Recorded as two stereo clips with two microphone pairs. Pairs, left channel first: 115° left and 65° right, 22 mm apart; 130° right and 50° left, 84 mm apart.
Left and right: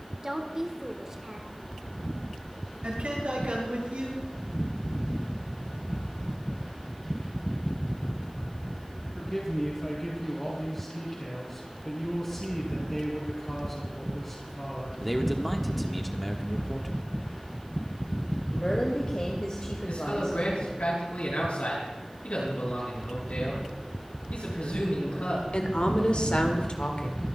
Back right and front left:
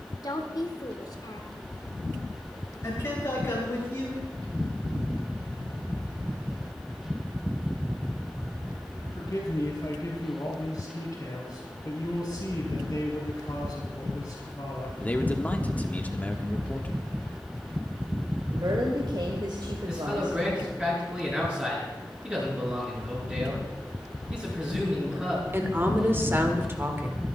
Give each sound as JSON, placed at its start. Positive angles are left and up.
{"t": 0.2, "sound": "a woman speaking", "azimuth_deg": -130, "distance_m": 1.6}
{"t": 2.8, "sound": "a man speaking", "azimuth_deg": -75, "distance_m": 8.5}
{"t": 9.2, "sound": "a man speaking", "azimuth_deg": -175, "distance_m": 3.5}
{"t": 15.0, "sound": "a man speaking", "azimuth_deg": -170, "distance_m": 1.2}
{"t": 18.5, "sound": "a woman speaking", "azimuth_deg": 65, "distance_m": 1.9}
{"t": 19.9, "sound": "a man speaking", "azimuth_deg": 125, "distance_m": 7.0}
{"t": 25.5, "sound": "a woman speaking", "azimuth_deg": 100, "distance_m": 1.9}